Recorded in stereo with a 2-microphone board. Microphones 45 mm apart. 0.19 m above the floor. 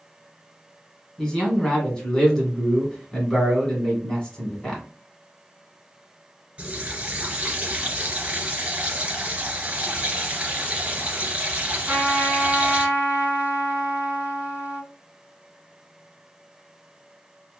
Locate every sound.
1.2 s a man speaking: 15° left (ahead or behind), 1.4 m
6.6 s a running tap: 35° right (ahead or behind), 1.4 m
11.9 s a trumpet: 50° right (ahead or behind), 1.5 m